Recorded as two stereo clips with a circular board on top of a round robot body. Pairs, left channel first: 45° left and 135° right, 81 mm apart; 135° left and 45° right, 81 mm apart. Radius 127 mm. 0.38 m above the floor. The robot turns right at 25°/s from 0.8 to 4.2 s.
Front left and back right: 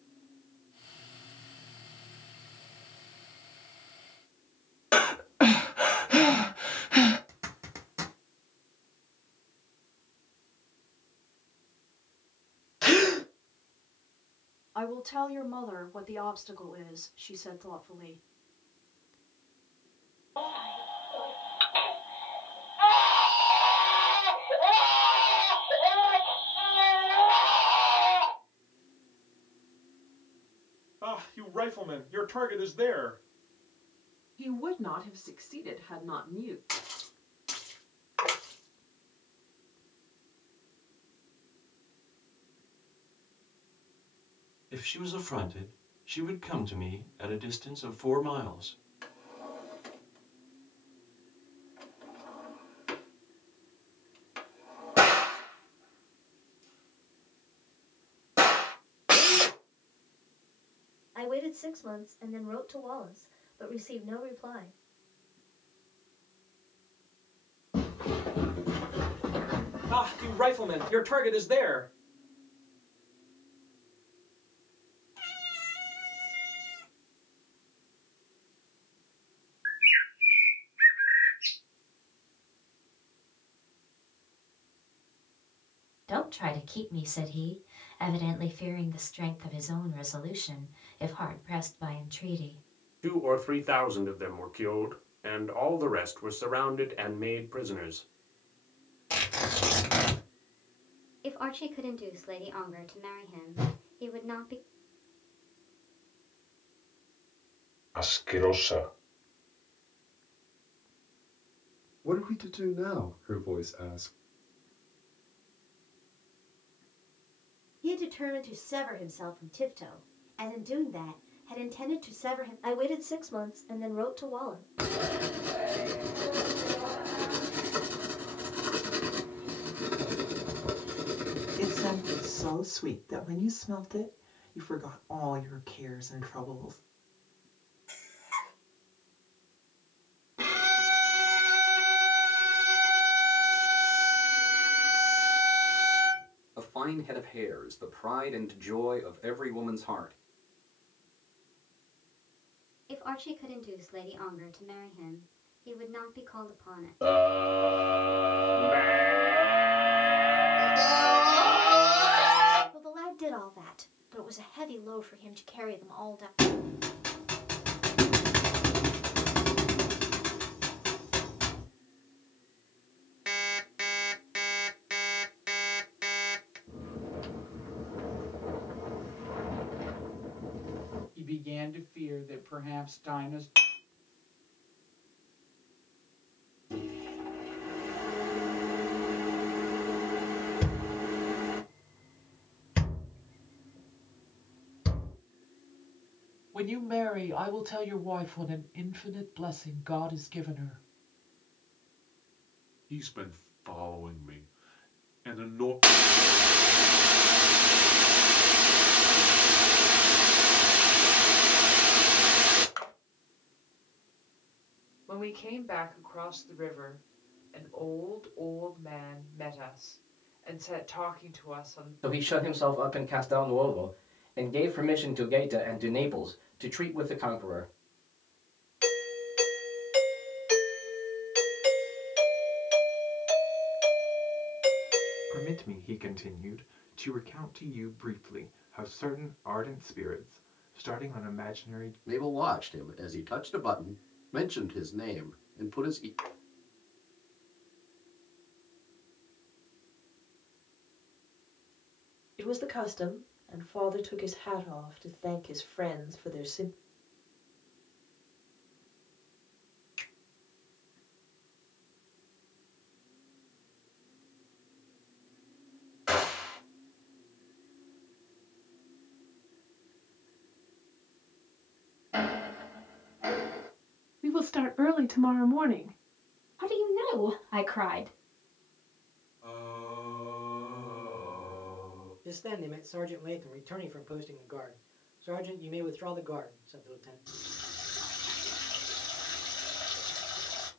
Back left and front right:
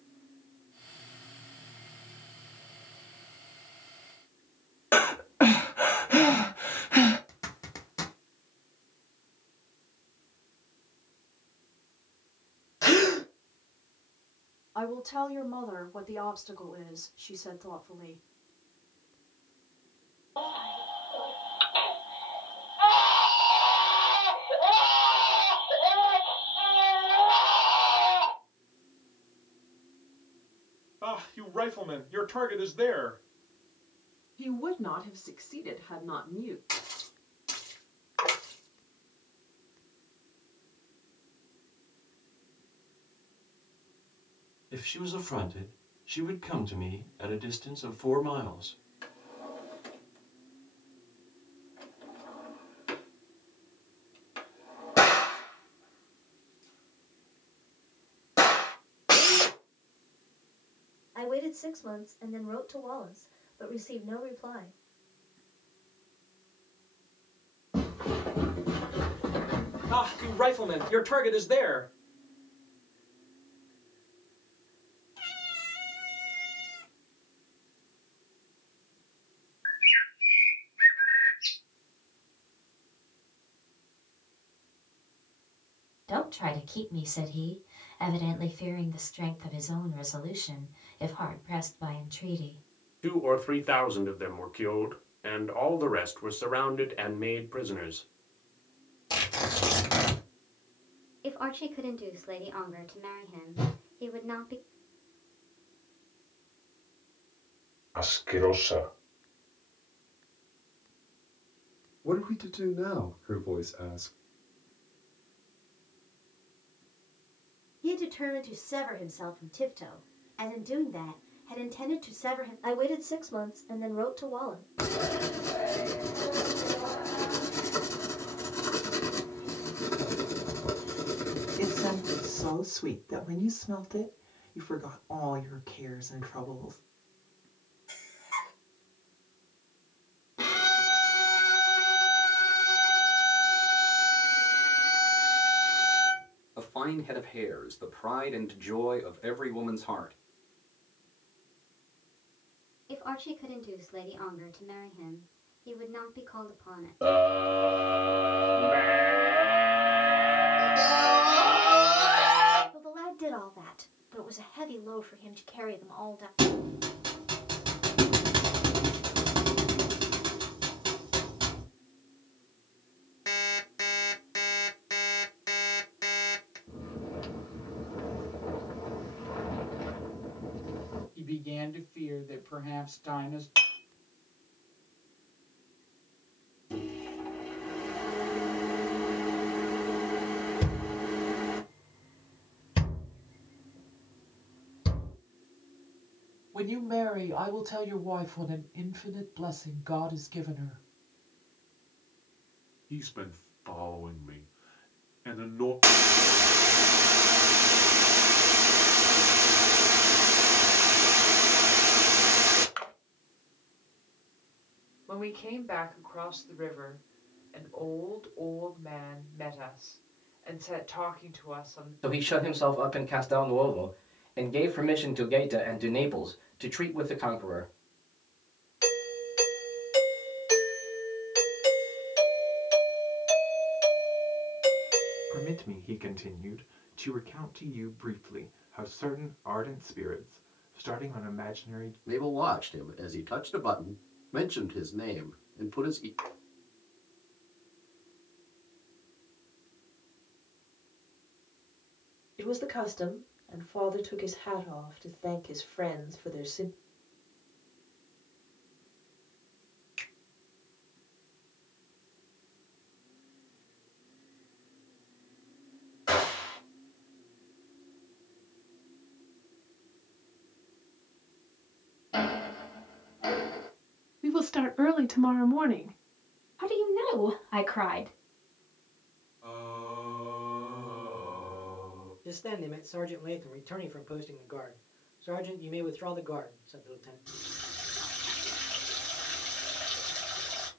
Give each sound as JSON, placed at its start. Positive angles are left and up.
{"t": 4.9, "sound": "breathing", "azimuth_deg": 105, "distance_m": 0.7}
{"t": 7.3, "sound": "a zipper", "azimuth_deg": 175, "distance_m": 0.7}
{"t": 12.8, "sound": "a gasp", "azimuth_deg": 130, "distance_m": 1.0}
{"t": 14.8, "sound": "a woman speaking", "azimuth_deg": 115, "distance_m": 1.5}
{"t": 20.4, "sound": "a baby crying", "azimuth_deg": 110, "distance_m": 1.0}
{"t": 31.0, "sound": "a man speaking", "azimuth_deg": -120, "distance_m": 0.9}
{"t": 34.4, "sound": "a woman speaking", "azimuth_deg": 165, "distance_m": 1.6}
{"t": 36.7, "sound": "a splash", "azimuth_deg": 135, "distance_m": 2.0}
{"t": 38.2, "sound": "a splash", "azimuth_deg": 155, "distance_m": 1.5}
{"t": 44.7, "sound": "a man speaking", "azimuth_deg": 135, "distance_m": 1.7}
{"t": 49.0, "sound": "a drawer", "azimuth_deg": 135, "distance_m": 1.4}
{"t": 55.0, "sound": "a gunshot", "azimuth_deg": 175, "distance_m": 1.5}
{"t": 59.1, "sound": "a drill", "azimuth_deg": 150, "distance_m": 1.6}
{"t": 61.1, "sound": "a woman speaking", "azimuth_deg": 160, "distance_m": 1.7}
{"t": 67.7, "sound": "footsteps", "azimuth_deg": 40, "distance_m": 0.7}
{"t": 69.9, "sound": "a man speaking", "azimuth_deg": 175, "distance_m": 1.3}
{"t": 75.2, "sound": "a cat meowing", "azimuth_deg": 100, "distance_m": 0.7}
{"t": 79.7, "sound": "a bird", "azimuth_deg": 170, "distance_m": 0.6}
{"t": 86.1, "sound": "a woman speaking", "azimuth_deg": 120, "distance_m": 2.0}
{"t": 93.0, "sound": "a man speaking", "azimuth_deg": -170, "distance_m": 1.0}
{"t": 99.1, "sound": "tearing paper", "azimuth_deg": 115, "distance_m": 1.3}
{"t": 101.2, "sound": "a woman speaking", "azimuth_deg": -80, "distance_m": 1.0}
{"t": 103.6, "sound": "a whoosh", "azimuth_deg": 170, "distance_m": 1.1}
{"t": 108.0, "sound": "a man speaking", "azimuth_deg": -55, "distance_m": 0.9}
{"t": 112.0, "sound": "a man speaking", "azimuth_deg": 105, "distance_m": 1.8}
{"t": 117.8, "sound": "a woman speaking", "azimuth_deg": 180, "distance_m": 1.9}
{"t": 122.6, "sound": "a woman speaking", "azimuth_deg": 125, "distance_m": 1.6}
{"t": 124.8, "sound": "writing", "azimuth_deg": 170, "distance_m": 0.7}
{"t": 131.6, "sound": "a woman speaking", "azimuth_deg": 125, "distance_m": 1.8}
{"t": 137.9, "sound": "breathing", "azimuth_deg": 100, "distance_m": 1.2}
{"t": 140.4, "sound": "a violin", "azimuth_deg": 180, "distance_m": 0.5}
{"t": 146.6, "sound": "a man speaking", "azimuth_deg": -175, "distance_m": 1.4}
{"t": 152.9, "sound": "a woman speaking", "azimuth_deg": 135, "distance_m": 1.9}
{"t": 157.0, "sound": "a scream", "azimuth_deg": -95, "distance_m": 1.0}
{"t": 162.7, "sound": "a woman speaking", "azimuth_deg": 150, "distance_m": 1.2}
{"t": 166.4, "sound": "a thud", "azimuth_deg": -30, "distance_m": 0.6}
{"t": 173.3, "sound": "an alarm clock", "azimuth_deg": 150, "distance_m": 0.8}
{"t": 176.7, "sound": "snoring", "azimuth_deg": 175, "distance_m": 0.9}
{"t": 181.2, "sound": "a woman speaking", "azimuth_deg": 165, "distance_m": 1.9}
{"t": 183.6, "sound": "dishes clattering", "azimuth_deg": 105, "distance_m": 1.3}
{"t": 186.7, "sound": "a microwave", "azimuth_deg": -165, "distance_m": 1.4}
{"t": 190.6, "sound": "a thud", "azimuth_deg": 120, "distance_m": 1.6}
{"t": 196.5, "sound": "a woman speaking", "azimuth_deg": -65, "distance_m": 1.0}
{"t": 202.9, "sound": "a man speaking", "azimuth_deg": 150, "distance_m": 0.9}
{"t": 205.8, "sound": "a hiss", "azimuth_deg": -75, "distance_m": 0.6}
{"t": 212.8, "sound": "a splash", "azimuth_deg": 65, "distance_m": 0.6}
{"t": 215.1, "sound": "a woman speaking", "azimuth_deg": 75, "distance_m": 1.5}
{"t": 222.0, "sound": "a man speaking", "azimuth_deg": -155, "distance_m": 1.3}
{"t": 228.8, "sound": "a doorbell", "azimuth_deg": 115, "distance_m": 2.0}
{"t": 235.3, "sound": "a man speaking", "azimuth_deg": -10, "distance_m": 1.1}
{"t": 242.1, "sound": "a man speaking", "azimuth_deg": 125, "distance_m": 1.5}
{"t": 246.2, "sound": "a splash", "azimuth_deg": -35, "distance_m": 1.1}
{"t": 252.4, "sound": "a woman speaking", "azimuth_deg": 140, "distance_m": 1.9}
{"t": 260.0, "sound": "a finger snap", "azimuth_deg": 45, "distance_m": 1.4}
{"t": 266.1, "sound": "a gunshot", "azimuth_deg": 140, "distance_m": 1.7}
{"t": 272.1, "sound": "ticking", "azimuth_deg": 165, "distance_m": 0.7}
{"t": 274.2, "sound": "a woman speaking", "azimuth_deg": -110, "distance_m": 0.8}
{"t": 276.6, "sound": "a woman speaking", "azimuth_deg": -155, "distance_m": 1.1}
{"t": 279.4, "sound": "singing", "azimuth_deg": 60, "distance_m": 1.3}
{"t": 282.2, "sound": "a man speaking", "azimuth_deg": -175, "distance_m": 1.0}
{"t": 287.3, "sound": "a running tap", "azimuth_deg": 55, "distance_m": 1.2}